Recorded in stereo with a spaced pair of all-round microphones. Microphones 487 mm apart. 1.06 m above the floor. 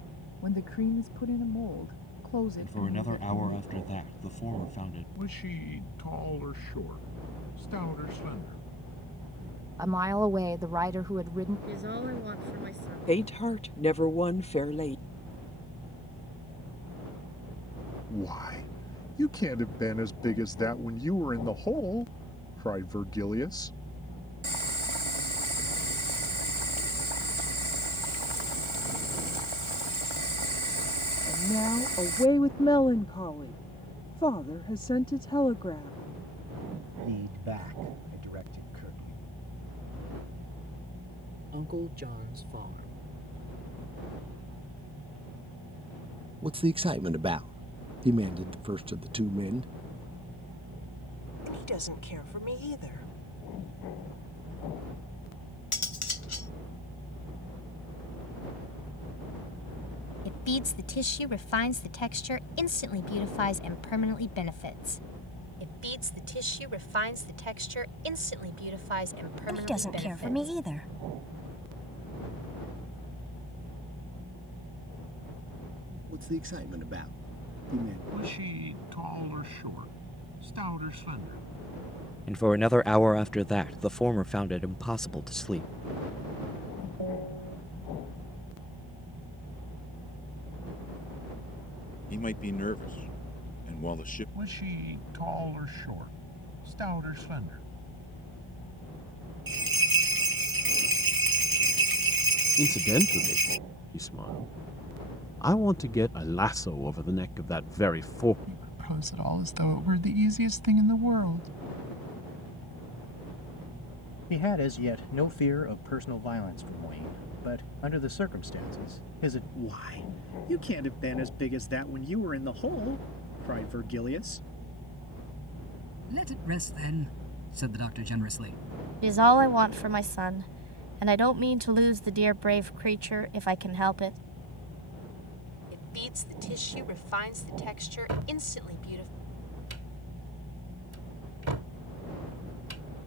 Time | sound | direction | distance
0.4 | a woman speaking | 60° left (ahead or behind) | ?
2.6 | a man speaking | 15° left (ahead or behind) | ?
5.2 | a man speaking | 45° left (ahead or behind) | ?
9.8 | a woman speaking | 5° right (ahead or behind) | ?
11.7 | a woman speaking | 20° right (ahead or behind) | ?
13.1 | a woman speaking | 15° left (ahead or behind) | ?
18.1 | a man speaking | 10° left (ahead or behind) | ?
24.4 | boiling | 75° right (ahead or behind) | ?
31.3 | a woman speaking | 10° left (ahead or behind) | ?
37.0 | a man speaking | 85° right | ?
41.5 | a man speaking | 20° right (ahead or behind) | ?
46.4 | a man speaking | 10° right (ahead or behind) | ?
51.5 | a woman speaking | 70° left (ahead or behind) | ?
55.7 | cutlery clinking | 85° left | ?
60.2 | a woman speaking | 65° left (ahead or behind) | ?
65.6 | a woman speaking | 85° right | ?
69.5 | a woman speaking | centre (ahead or behind) | ?
76.1 | a man speaking | 25° right (ahead or behind) | ?
78.1 | a man speaking | 50° right (ahead or behind) | ?
82.3 | a man speaking | centre (ahead or behind) | ?
87.0 | a piano | 70° right (ahead or behind) | ?
92.1 | a man speaking | 15° left (ahead or behind) | ?
94.3 | a man speaking | 80° right | ?
99.5 | a bell | 45° right (ahead or behind) | ?
102.6 | a man speaking | 5° left (ahead or behind) | ?
108.5 | a woman speaking | 45° right (ahead or behind) | ?
114.3 | a man speaking | 75° left (ahead or behind) | ?
119.5 | a man speaking | 25° left (ahead or behind) | ?
126.1 | a man speaking | 30° right (ahead or behind) | ?
129.0 | a woman speaking | 55° right (ahead or behind) | ?
135.7 | a woman speaking | 85° left | ?
138.1 | a cupboard door | 70° right (ahead or behind) | ?